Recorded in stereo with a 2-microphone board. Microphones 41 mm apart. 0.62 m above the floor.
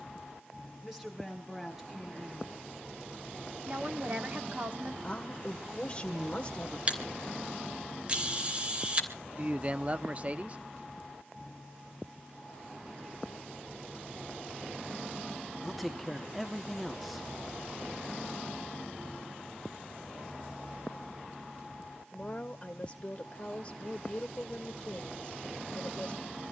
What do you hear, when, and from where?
0.8 s a woman speaking: 10° right (ahead or behind), 9 m
3.7 s a woman speaking: 45° right (ahead or behind), 1.8 m
5.0 s a woman speaking: 25° left (ahead or behind), 2.5 m
6.9 s a camera shutter: 30° right (ahead or behind), 3 m
9.4 s a man speaking: 35° right (ahead or behind), 0.6 m
15.6 s a man speaking: centre (ahead or behind), 1.3 m
22.1 s a woman speaking: 35° left (ahead or behind), 1.4 m